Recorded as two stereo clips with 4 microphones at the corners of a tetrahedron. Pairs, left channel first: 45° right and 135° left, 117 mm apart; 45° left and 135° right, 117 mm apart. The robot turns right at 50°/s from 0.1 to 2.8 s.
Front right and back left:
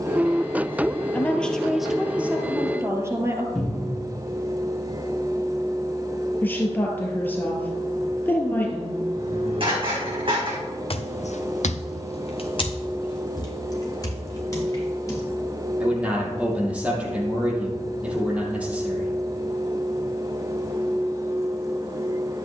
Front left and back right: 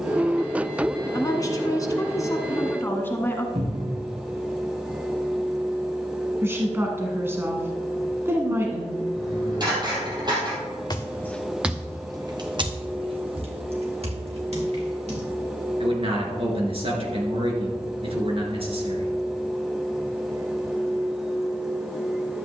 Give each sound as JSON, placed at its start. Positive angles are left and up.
{"t": 1.1, "sound": "a woman speaking", "azimuth_deg": 15, "distance_m": 1.2}
{"t": 3.5, "sound": "a cupboard door", "azimuth_deg": -125, "distance_m": 2.5}
{"t": 6.4, "sound": "a woman speaking", "azimuth_deg": -95, "distance_m": 1.2}
{"t": 9.2, "sound": "dishes clattering", "azimuth_deg": 175, "distance_m": 3.0}
{"t": 10.9, "sound": "footsteps", "azimuth_deg": -10, "distance_m": 1.0}
{"t": 15.8, "sound": "a man speaking", "azimuth_deg": -150, "distance_m": 2.5}